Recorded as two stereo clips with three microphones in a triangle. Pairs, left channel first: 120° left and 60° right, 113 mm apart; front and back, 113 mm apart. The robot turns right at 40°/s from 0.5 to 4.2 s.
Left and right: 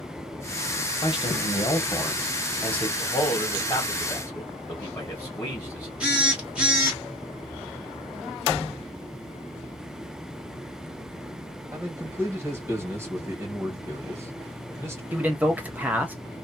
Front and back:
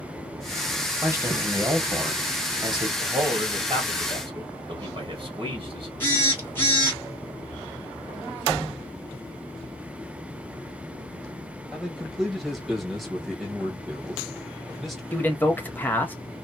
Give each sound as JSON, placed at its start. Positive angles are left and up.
{"t": 1.0, "sound": "a man speaking", "azimuth_deg": 120, "distance_m": 1.1}
{"t": 3.0, "sound": "a man speaking", "azimuth_deg": 135, "distance_m": 1.7}
{"t": 6.0, "sound": "a phone buzzing", "azimuth_deg": 0, "distance_m": 1.5}
{"t": 11.7, "sound": "a man speaking", "azimuth_deg": -90, "distance_m": 1.6}
{"t": 15.1, "sound": "a man speaking", "azimuth_deg": -20, "distance_m": 0.9}